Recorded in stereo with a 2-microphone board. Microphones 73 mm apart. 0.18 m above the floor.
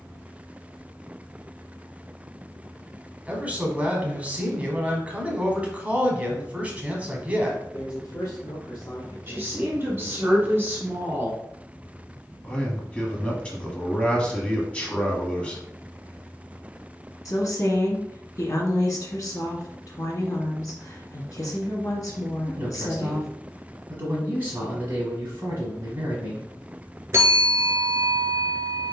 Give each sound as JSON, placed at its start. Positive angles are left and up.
{"t": 3.3, "sound": "a man speaking", "side_deg": -20, "distance_m": 1.1}
{"t": 7.7, "sound": "a man speaking", "side_deg": 40, "distance_m": 1.4}
{"t": 9.3, "sound": "a woman speaking", "side_deg": -30, "distance_m": 2.5}
{"t": 12.4, "sound": "a man speaking", "side_deg": 15, "distance_m": 1.2}
{"t": 17.2, "sound": "a woman speaking", "side_deg": 50, "distance_m": 1.6}
{"t": 22.5, "sound": "a man speaking", "side_deg": -30, "distance_m": 1.4}
{"t": 27.1, "sound": "a bell", "side_deg": -40, "distance_m": 0.7}